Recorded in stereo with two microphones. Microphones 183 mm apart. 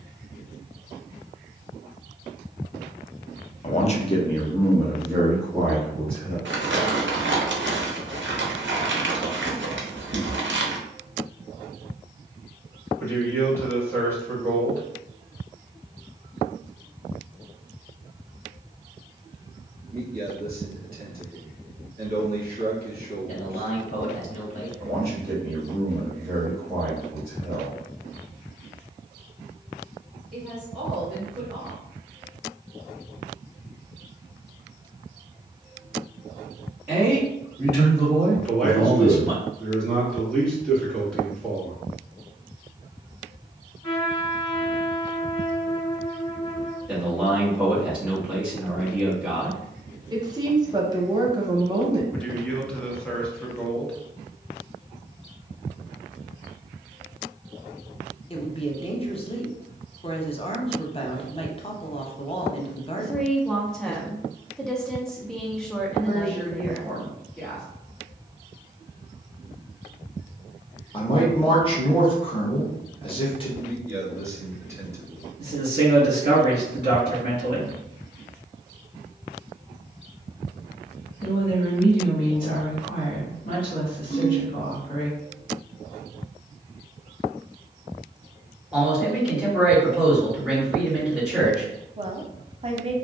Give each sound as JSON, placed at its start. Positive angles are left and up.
{"t": 3.6, "sound": "a man speaking", "side_deg": 35, "distance_m": 0.7}
{"t": 6.5, "sound": "crumpling", "side_deg": -70, "distance_m": 0.7}
{"t": 13.0, "sound": "a man speaking", "side_deg": 10, "distance_m": 1.6}
{"t": 19.9, "sound": "a man speaking", "side_deg": -50, "distance_m": 1.4}
{"t": 23.3, "sound": "a man speaking", "side_deg": 35, "distance_m": 1.6}
{"t": 24.8, "sound": "a man speaking", "side_deg": 5, "distance_m": 1.8}
{"t": 30.3, "sound": "a woman speaking", "side_deg": -5, "distance_m": 2.0}
{"t": 36.9, "sound": "a man speaking", "side_deg": -5, "distance_m": 1.6}
{"t": 38.3, "sound": "a man speaking", "side_deg": 5, "distance_m": 1.6}
{"t": 43.8, "sound": "a trumpet", "side_deg": -50, "distance_m": 1.8}
{"t": 46.9, "sound": "a man speaking", "side_deg": -5, "distance_m": 1.4}
{"t": 50.1, "sound": "a woman speaking", "side_deg": -20, "distance_m": 0.7}
{"t": 52.1, "sound": "a man speaking", "side_deg": 5, "distance_m": 0.8}
{"t": 58.3, "sound": "a woman speaking", "side_deg": 30, "distance_m": 0.6}
{"t": 63.0, "sound": "a woman speaking", "side_deg": 5, "distance_m": 0.7}
{"t": 66.0, "sound": "a woman speaking", "side_deg": 5, "distance_m": 1.9}
{"t": 70.9, "sound": "a man speaking", "side_deg": 25, "distance_m": 0.9}
{"t": 73.6, "sound": "a man speaking", "side_deg": -15, "distance_m": 1.1}
{"t": 75.4, "sound": "a man speaking", "side_deg": -50, "distance_m": 2.0}
{"t": 81.2, "sound": "a woman speaking", "side_deg": 50, "distance_m": 1.6}
{"t": 84.1, "sound": "a ringtone", "side_deg": 30, "distance_m": 1.4}
{"t": 88.7, "sound": "a man speaking", "side_deg": -5, "distance_m": 1.7}
{"t": 92.0, "sound": "a woman speaking", "side_deg": -30, "distance_m": 0.6}